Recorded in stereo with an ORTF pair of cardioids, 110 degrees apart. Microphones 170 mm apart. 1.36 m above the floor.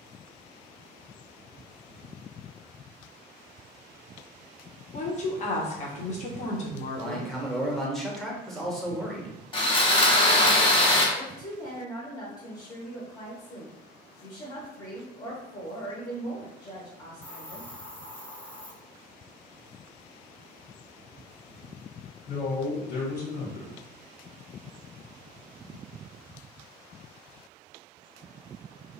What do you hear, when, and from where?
4.9 s a woman speaking: 40° left, 0.9 m
7.0 s a man speaking: straight ahead, 0.9 m
9.5 s sawing: 30° left, 0.7 m
11.2 s a woman speaking: 30° left, 1.0 m
17.2 s a hiss: 10° left, 1.0 m
22.3 s a man speaking: 65° left, 1.5 m